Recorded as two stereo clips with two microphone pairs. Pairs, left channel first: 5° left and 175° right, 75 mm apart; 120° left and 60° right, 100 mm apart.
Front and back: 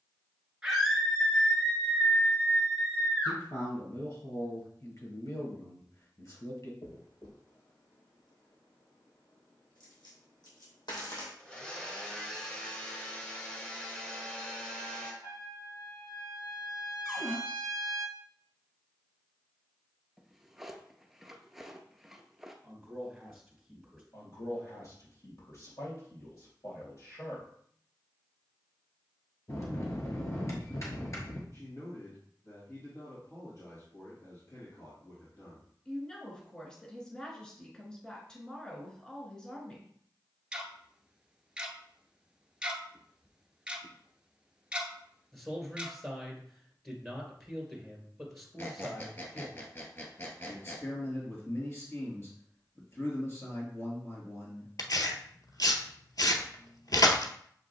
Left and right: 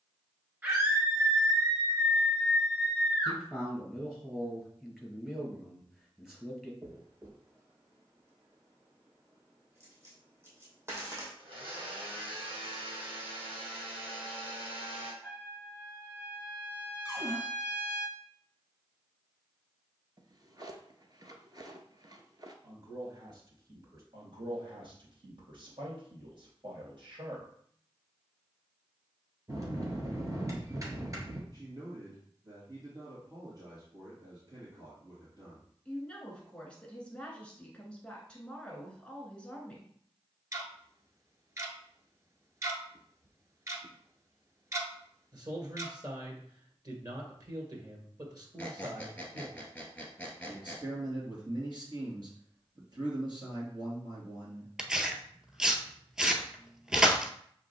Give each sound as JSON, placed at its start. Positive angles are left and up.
{"t": 0.6, "sound": "a scream", "azimuth_deg": -100, "distance_m": 1.2}
{"t": 3.2, "sound": "a man speaking", "azimuth_deg": 25, "distance_m": 1.8}
{"t": 6.8, "sound": "a dropped coin", "azimuth_deg": 5, "distance_m": 2.5}
{"t": 11.4, "sound": "a blender", "azimuth_deg": -65, "distance_m": 2.0}
{"t": 15.2, "sound": "a trumpet", "azimuth_deg": 0, "distance_m": 2.5}
{"t": 17.1, "sound": "a cupboard door", "azimuth_deg": -80, "distance_m": 2.5}
{"t": 20.2, "sound": "a drawer", "azimuth_deg": -90, "distance_m": 0.6}
{"t": 22.6, "sound": "a man speaking", "azimuth_deg": -85, "distance_m": 2.0}
{"t": 24.1, "sound": "a man speaking", "azimuth_deg": -30, "distance_m": 3.0}
{"t": 29.5, "sound": "a bell", "azimuth_deg": -15, "distance_m": 1.5}
{"t": 31.5, "sound": "a man speaking", "azimuth_deg": -20, "distance_m": 2.5}
{"t": 35.9, "sound": "a woman speaking", "azimuth_deg": 65, "distance_m": 1.1}
{"t": 40.5, "sound": "ticking", "azimuth_deg": -105, "distance_m": 0.8}
{"t": 45.3, "sound": "a man speaking", "azimuth_deg": -85, "distance_m": 1.6}
{"t": 48.6, "sound": "a squeak", "azimuth_deg": 50, "distance_m": 1.2}
{"t": 50.5, "sound": "a man speaking", "azimuth_deg": -35, "distance_m": 2.0}
{"t": 54.8, "sound": "tearing paper", "azimuth_deg": 25, "distance_m": 0.6}